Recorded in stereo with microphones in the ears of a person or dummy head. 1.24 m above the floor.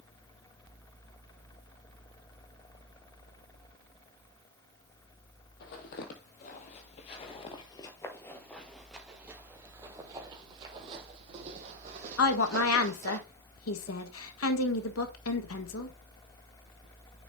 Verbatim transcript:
I want my answer, he said, handing me the book and the pencil.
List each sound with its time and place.
5.6 s footsteps: 55° left (ahead or behind), 2.5 m; by 13.2 s 50° right (ahead or behind), 3.5 m
12.2 s a woman speaking: 75° left (ahead or behind), 1.4 m